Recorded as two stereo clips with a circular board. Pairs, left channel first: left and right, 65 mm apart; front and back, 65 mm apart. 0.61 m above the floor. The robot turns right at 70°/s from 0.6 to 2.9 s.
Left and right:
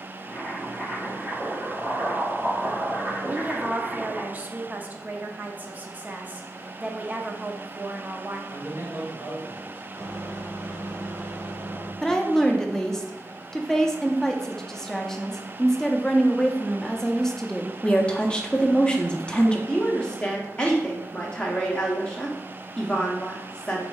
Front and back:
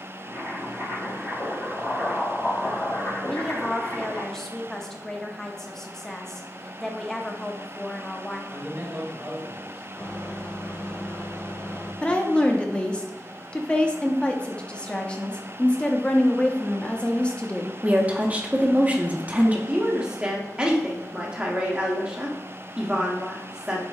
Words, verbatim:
Many of our failures sweep us to greater heights of success than we ever hoped for in our life. But I have learned, at least, to face and fight such distractions instead of running away from them as I used to do. We are touched with emotions of tenderness. Do you understand anything, my tirade, Alyosha? Ivan laughed suddenly.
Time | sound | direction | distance
0.2 | boiling | 165° left | 2.5 m
3.2 | a woman speaking | 70° right | 0.6 m
8.5 | a man speaking | 110° right | 2 m
10.0 | a microwave | 65° right | 1.3 m
12.0 | a woman speaking | 25° left | 0.5 m
17.8 | a woman speaking | 145° left | 0.6 m
19.7 | a woman speaking | 135° left | 0.7 m